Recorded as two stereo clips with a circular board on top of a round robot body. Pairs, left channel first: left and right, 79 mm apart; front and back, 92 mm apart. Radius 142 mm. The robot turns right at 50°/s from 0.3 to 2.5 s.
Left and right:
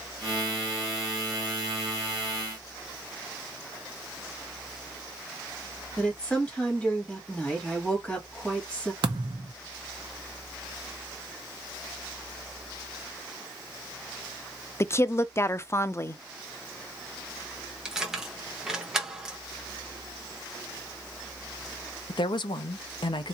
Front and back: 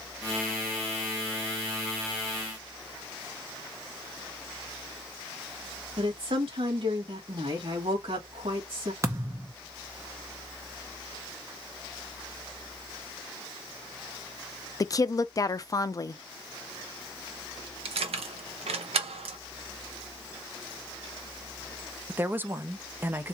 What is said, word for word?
But at some time during that night, I woke up quite suddenly. The kid looked at her fondly. There was one, and I could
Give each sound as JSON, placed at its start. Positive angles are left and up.
{"t": 6.0, "sound": "a woman speaking", "azimuth_deg": 165, "distance_m": 2.5}
{"t": 9.0, "sound": "a thud", "azimuth_deg": -120, "distance_m": 0.6}
{"t": 14.8, "sound": "a woman speaking", "azimuth_deg": 40, "distance_m": 0.5}
{"t": 17.9, "sound": "keys jangling", "azimuth_deg": -175, "distance_m": 0.5}
{"t": 22.1, "sound": "a woman speaking", "azimuth_deg": 110, "distance_m": 0.6}